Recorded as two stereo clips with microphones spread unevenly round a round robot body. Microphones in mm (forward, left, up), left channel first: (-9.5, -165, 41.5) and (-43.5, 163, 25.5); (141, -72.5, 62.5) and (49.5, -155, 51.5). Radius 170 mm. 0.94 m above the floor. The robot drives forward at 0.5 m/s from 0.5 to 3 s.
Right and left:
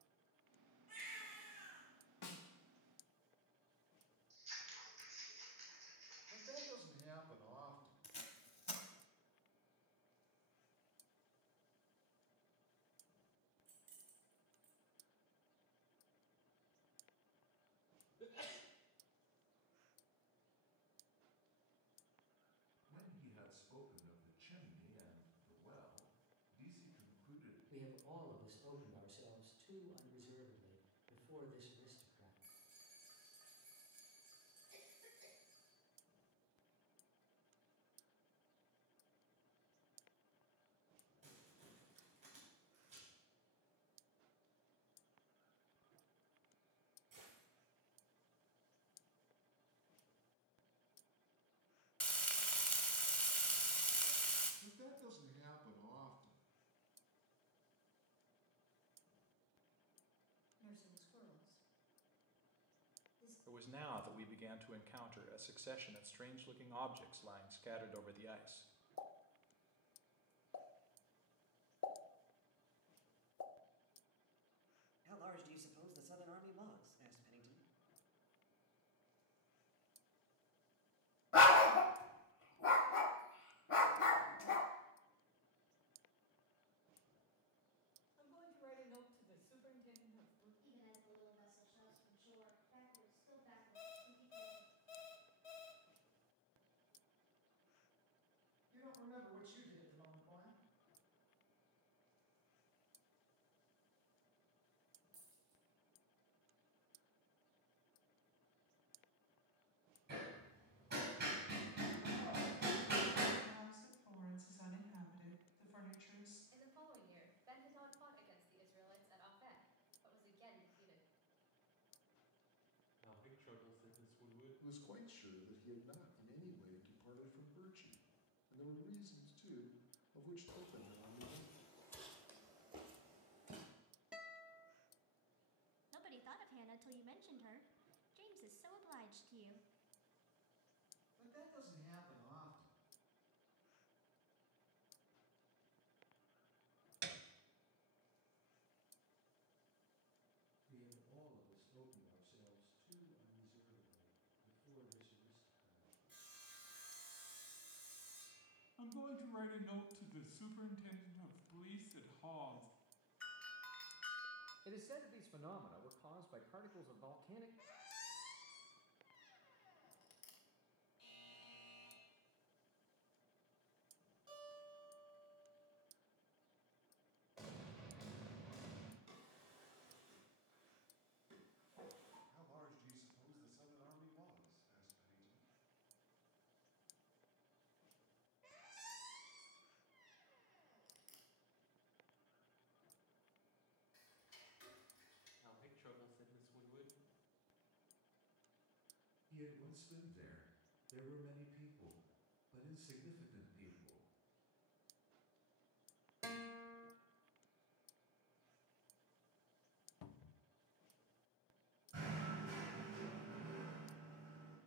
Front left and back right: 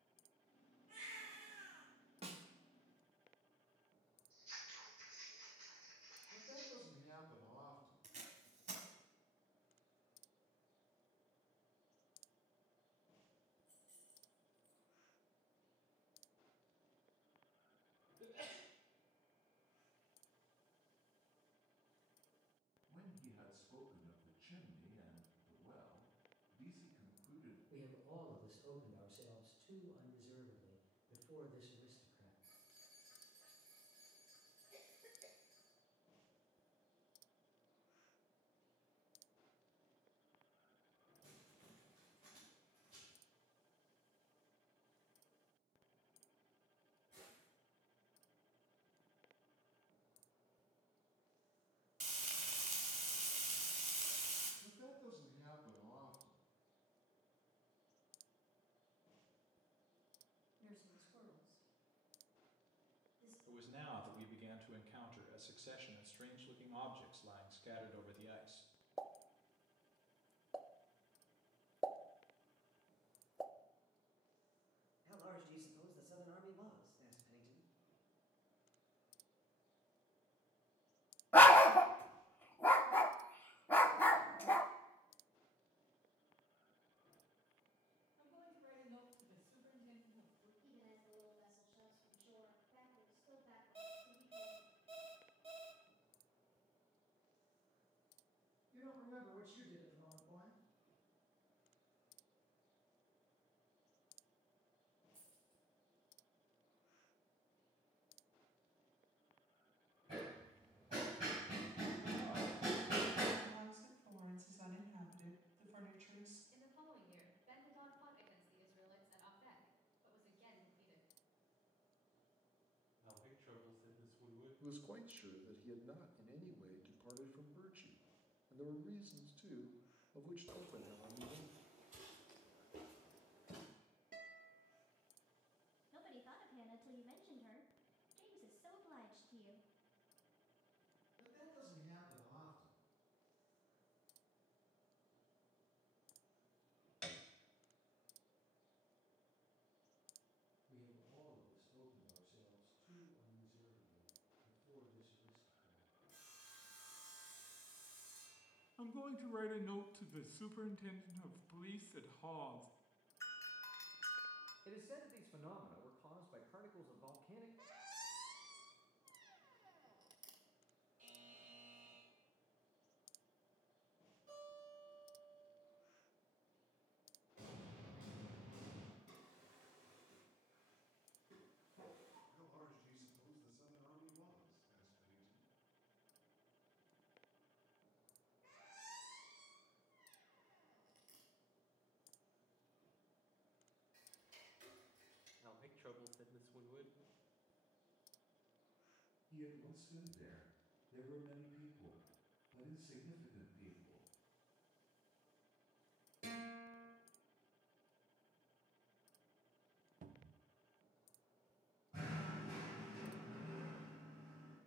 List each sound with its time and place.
0.9 s a baby crying: 165° left, 6 m
2.2 s a snare drum: 100° right, 1.5 m; by 2.5 s 105° right, 1.5 m
4.3 s scissors: 165° left, 4.5 m
6.3 s a man speaking: straight behind, 4 m
8.0 s tape being pulled: 150° right, 1.2 m
13.7 s keys jangling: 150° left, 1.9 m
18.2 s a sneeze: 155° right, 3 m
22.9 s a man speaking: 155° left, 5.5 m
27.7 s a man speaking: 170° left, 3.5 m
32.4 s keys jangling: 135° left, 5.5 m
34.7 s a cough: 140° left, 6.5 m
41.2 s crumpling: 165° left, 5 m
47.1 s a gunshot: 145° left, 5 m
52.0 s frying: 165° right, 1.0 m
54.6 s a man speaking: 150° left, 1.8 m
60.6 s a woman speaking: 160° right, 4 m
63.5 s a man speaking: straight behind, 1.1 m
69.0 s a pop: 50° right, 0.7 m
75.0 s a man speaking: 165° left, 1.7 m
81.3 s a dog barking: 30° right, 0.8 m
88.2 s a man speaking: 165° right, 4.5 m
90.6 s a woman speaking: 160° left, 4.5 m
93.8 s an alarm clock: 90° right, 1.4 m
98.7 s a woman speaking: 175° left, 6.5 m
105.1 s a dropped coin: 145° left, 5 m
110.1 s hammering: 155° left, 5.5 m
113.4 s a woman speaking: 110° right, 4 m
116.5 s a woman speaking: 175° left, 4 m
123.0 s a man speaking: 150° right, 4 m
124.6 s a man speaking: 60° right, 1.9 m
130.5 s footsteps: 60° right, 1.8 m; by 133.6 s 165° left, 3.5 m
134.1 s a guitar: 175° right, 0.7 m
135.9 s a woman speaking: 140° left, 1.1 m
141.2 s a man speaking: straight behind, 6 m
147.0 s a piano: 130° left, 0.9 m
150.7 s a man speaking: 155° left, 5.5 m
156.1 s sawing: straight behind, 5.5 m
158.8 s a man speaking: 35° right, 1.7 m
163.2 s a doorbell: 5° left, 0.7 m
164.7 s a man speaking: 165° left, 0.8 m
167.6 s a squeak: 80° right, 1.5 m
171.0 s a buzzer: 130° right, 3 m
174.3 s a guitar: 170° left, 5 m
177.4 s an explosion: 175° right, 3 m
179.1 s a drawer: 170° left, 5.5 m
182.3 s a man speaking: 175° left, 4.5 m
188.4 s a squeak: 175° right, 2.5 m
193.9 s ticking: 140° right, 3 m
195.4 s a man speaking: 65° right, 1.8 m
199.3 s a man speaking: 150° left, 3.5 m
206.2 s a guitar: straight behind, 1.6 m
210.0 s a cupboard door: 120° right, 0.5 m
211.9 s knocking: 155° left, 6 m